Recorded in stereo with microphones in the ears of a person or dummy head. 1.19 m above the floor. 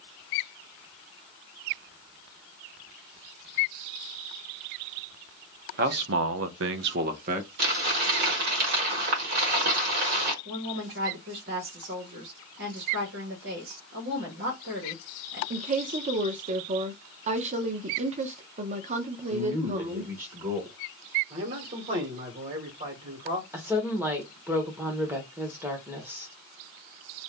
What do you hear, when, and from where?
5.8 s a man speaking: 50° right (ahead or behind), 0.7 m; by 7.5 s 45° right (ahead or behind), 0.8 m
7.6 s crumpling: 55° right (ahead or behind), 1.3 m
10.4 s a woman speaking: 65° right (ahead or behind), 1.3 m
15.5 s a woman speaking: 40° right (ahead or behind), 0.6 m
19.3 s a man speaking: 35° right (ahead or behind), 0.9 m
21.3 s a man speaking: 50° right (ahead or behind), 1.3 m
23.5 s a woman speaking: 10° right (ahead or behind), 0.9 m